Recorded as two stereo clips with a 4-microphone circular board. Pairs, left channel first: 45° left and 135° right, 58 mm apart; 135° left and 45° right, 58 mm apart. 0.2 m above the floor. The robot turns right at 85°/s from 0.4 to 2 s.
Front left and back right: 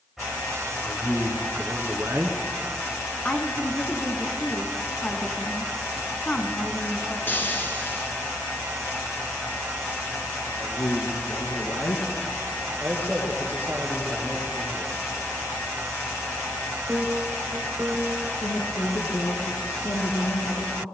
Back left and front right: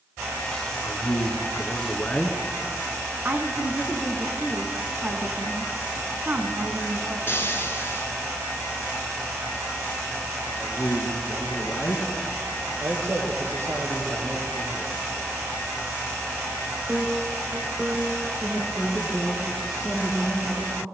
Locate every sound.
0.8 s a man speaking: 105° left, 1.9 m; by 2.4 s 160° right, 1.9 m
3.2 s a woman speaking: 10° right, 1.9 m
7.3 s frying: 90° left, 1.7 m
10.6 s a man speaking: 85° left, 3.5 m
12.8 s a man speaking: 80° right, 5 m
16.9 s a piano: 110° right, 1.5 m
18.4 s a woman speaking: 35° left, 2.5 m